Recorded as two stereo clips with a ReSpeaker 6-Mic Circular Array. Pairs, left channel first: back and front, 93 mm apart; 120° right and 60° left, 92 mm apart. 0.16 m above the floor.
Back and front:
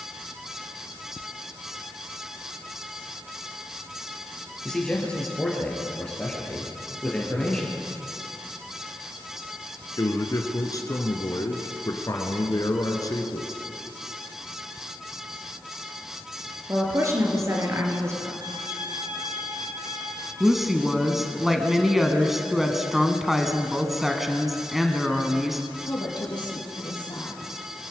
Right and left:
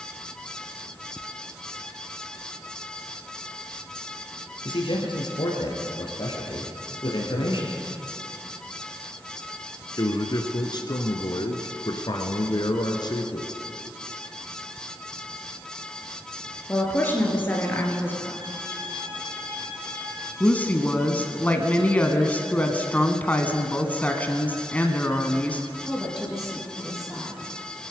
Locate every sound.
4.7 s a man speaking: 100° right, 3 m
10.0 s a man speaking: 140° right, 1.9 m
16.7 s a woman speaking: 55° right, 3 m
18.4 s a violin: 40° left, 2.5 m
20.4 s a woman speaking: 85° right, 1.2 m
25.8 s a woman speaking: 145° left, 5 m